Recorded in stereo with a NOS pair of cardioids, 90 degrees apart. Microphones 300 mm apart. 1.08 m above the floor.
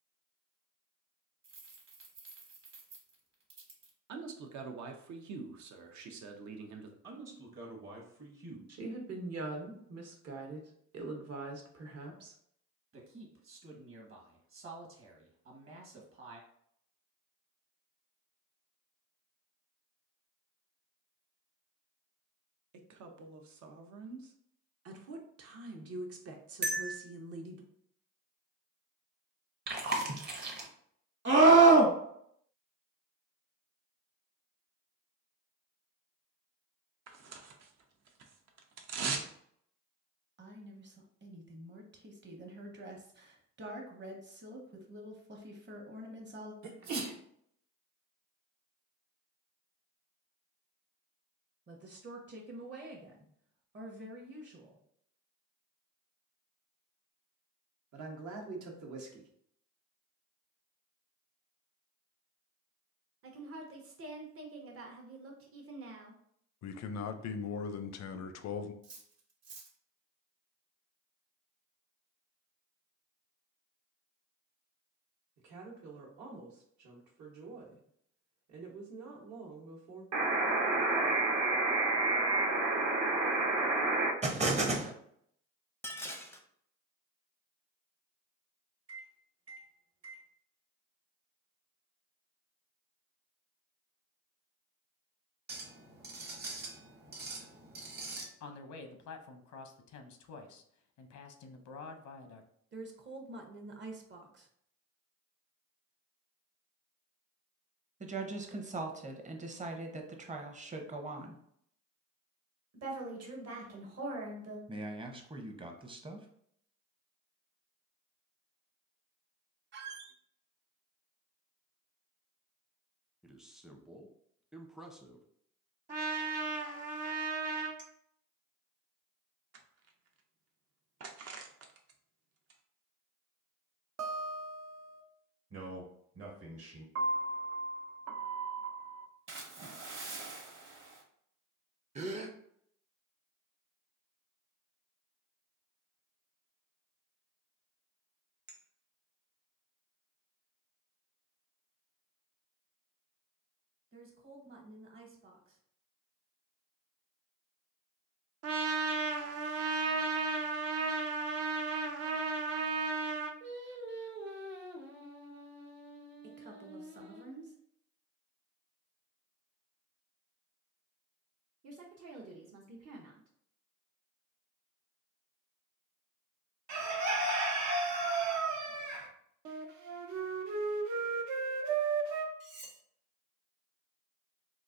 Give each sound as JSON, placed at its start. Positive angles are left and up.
{"t": 1.4, "sound": "keys jangling", "azimuth_deg": -40, "distance_m": 1.2}
{"t": 4.1, "sound": "a man speaking", "azimuth_deg": -65, "distance_m": 0.7}
{"t": 7.0, "sound": "a man speaking", "azimuth_deg": -40, "distance_m": 1.0}
{"t": 8.7, "sound": "a woman speaking", "azimuth_deg": -55, "distance_m": 1.1}
{"t": 12.9, "sound": "a man speaking", "azimuth_deg": -45, "distance_m": 1.5}
{"t": 22.7, "sound": "a woman speaking", "azimuth_deg": -70, "distance_m": 0.8}
{"t": 24.9, "sound": "a woman speaking", "azimuth_deg": -55, "distance_m": 0.8}
{"t": 26.6, "sound": "a bell", "azimuth_deg": -40, "distance_m": 0.7}
{"t": 29.7, "sound": "chewing", "azimuth_deg": -35, "distance_m": 0.8}
{"t": 31.2, "sound": "a scream", "azimuth_deg": -40, "distance_m": 1.5}
{"t": 37.1, "sound": "tearing paper", "azimuth_deg": -55, "distance_m": 0.7}
{"t": 40.4, "sound": "a woman speaking", "azimuth_deg": -40, "distance_m": 1.1}
{"t": 46.6, "sound": "a sneeze", "azimuth_deg": -65, "distance_m": 1.2}
{"t": 51.7, "sound": "a woman speaking", "azimuth_deg": -40, "distance_m": 0.9}
{"t": 57.9, "sound": "a man speaking", "azimuth_deg": -70, "distance_m": 1.0}
{"t": 63.2, "sound": "a woman speaking", "azimuth_deg": -50, "distance_m": 0.9}
{"t": 66.6, "sound": "a man speaking", "azimuth_deg": 60, "distance_m": 0.5}
{"t": 68.8, "sound": "cutlery clinking", "azimuth_deg": -55, "distance_m": 1.0}
{"t": 75.4, "sound": "a woman speaking", "azimuth_deg": -65, "distance_m": 1.2}
{"t": 80.1, "sound": "a buzzer", "azimuth_deg": -55, "distance_m": 1.0}
{"t": 84.2, "sound": "an explosion", "azimuth_deg": -20, "distance_m": 0.7}
{"t": 85.8, "sound": "dishes clattering", "azimuth_deg": 10, "distance_m": 0.5}
{"t": 88.9, "sound": "a microwave", "azimuth_deg": -45, "distance_m": 1.4}
{"t": 95.5, "sound": "a clink", "azimuth_deg": -35, "distance_m": 1.0}
{"t": 98.4, "sound": "a man speaking", "azimuth_deg": 70, "distance_m": 0.6}
{"t": 102.7, "sound": "a woman speaking", "azimuth_deg": -40, "distance_m": 0.8}
{"t": 108.0, "sound": "a woman speaking", "azimuth_deg": -25, "distance_m": 0.8}
{"t": 112.7, "sound": "a woman speaking", "azimuth_deg": -55, "distance_m": 1.3}
{"t": 114.7, "sound": "a man speaking", "azimuth_deg": -15, "distance_m": 0.7}
{"t": 119.7, "sound": "a squeak", "azimuth_deg": -35, "distance_m": 0.5}
{"t": 123.2, "sound": "a man speaking", "azimuth_deg": 0, "distance_m": 0.6}
{"t": 125.9, "sound": "a trumpet", "azimuth_deg": -30, "distance_m": 0.9}
{"t": 127.8, "sound": "a clink", "azimuth_deg": -40, "distance_m": 1.2}
{"t": 129.5, "sound": "crushing", "azimuth_deg": -50, "distance_m": 0.6}
{"t": 134.0, "sound": "a guitar", "azimuth_deg": -60, "distance_m": 0.6}
{"t": 135.5, "sound": "a man speaking", "azimuth_deg": -50, "distance_m": 1.3}
{"t": 136.9, "sound": "a piano", "azimuth_deg": -50, "distance_m": 0.6}
{"t": 139.3, "sound": "a splash", "azimuth_deg": -40, "distance_m": 1.1}
{"t": 141.9, "sound": "a gasp", "azimuth_deg": -25, "distance_m": 0.5}
{"t": 148.5, "sound": "a clink", "azimuth_deg": -35, "distance_m": 1.0}
{"t": 153.9, "sound": "a woman speaking", "azimuth_deg": -45, "distance_m": 1.3}
{"t": 158.4, "sound": "a trumpet", "azimuth_deg": -55, "distance_m": 0.6}
{"t": 163.4, "sound": "singing", "azimuth_deg": -35, "distance_m": 0.9}
{"t": 166.2, "sound": "a woman speaking", "azimuth_deg": -35, "distance_m": 1.3}
{"t": 171.6, "sound": "a woman speaking", "azimuth_deg": -55, "distance_m": 0.8}
{"t": 176.7, "sound": "a bird", "azimuth_deg": -65, "distance_m": 0.8}
{"t": 179.4, "sound": "a flute", "azimuth_deg": -70, "distance_m": 0.7}
{"t": 182.4, "sound": "cutlery clinking", "azimuth_deg": -40, "distance_m": 0.8}